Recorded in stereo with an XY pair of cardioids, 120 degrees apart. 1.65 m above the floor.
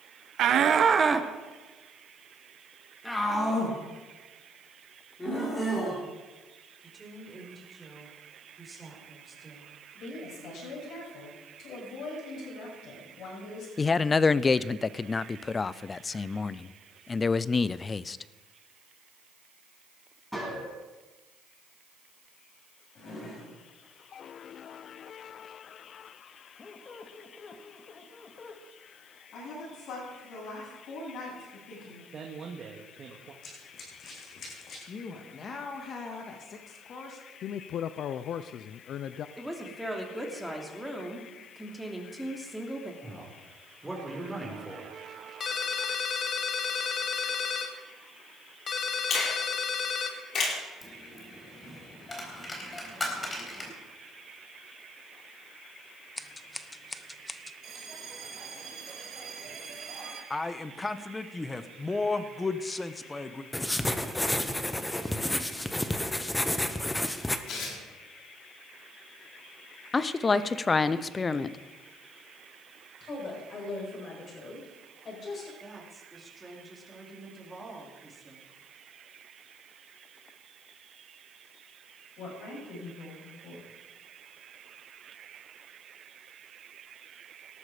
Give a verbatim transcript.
Ah! Ow! He turned into Joe, who sat there still. Be especially careful to avoid interrupting one who's... He had another engagement that could not be put off for that same morning, and there was need of haste. Then one day came a point. You have now had a six-course. We may put up our horses and earn a dollar. It was a fairly good-sized room containing two single beds. Oh, what were you running for? I am confident you have more good sense by a good... I should like to try an experiment. Talbot, I learned from my betrothed. And just that's the strangest argument of all, he said. What rank did you go for?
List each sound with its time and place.
0.4 s a shout: 65° right, 1.1 m; by 6.0 s 20° left, 5.5 m
6.8 s a woman speaking: 20° right, 5 m
9.9 s a woman speaking: 65° left, 8 m
13.8 s a man speaking: 25° left, 0.5 m
20.3 s a gunshot: 5° left, 9.5 m
22.9 s a drawer: 50° left, 6 m
26.6 s a squeak: 35° left, 1.8 m
29.3 s a woman speaking: 70° left, 9.5 m
32.1 s a man speaking: 40° right, 1.9 m
33.4 s running footsteps: 55° left, 6.5 m
34.9 s a woman speaking: 45° left, 2 m
37.4 s a man speaking: 60° left, 0.6 m
39.4 s a woman speaking: straight ahead, 3 m
43.0 s a man speaking: 5° right, 5 m
45.4 s a ringtone: 45° left, 2 m
49.1 s a finger snap: 55° left, 5 m
50.8 s a dropped coin: 20° left, 4 m
56.2 s scissors: 15° left, 0.9 m
57.6 s a bell: 45° right, 3.5 m
60.3 s a man speaking: 20° left, 1.1 m
63.5 s writing: 10° left, 1.0 m
67.5 s tearing paper: 65° left, 5 m
69.9 s a woman speaking: 25° left, 0.8 m
73.0 s a woman speaking: 45° left, 8.5 m
75.6 s a woman speaking: 10° right, 4 m
82.2 s a woman speaking: 70° left, 9 m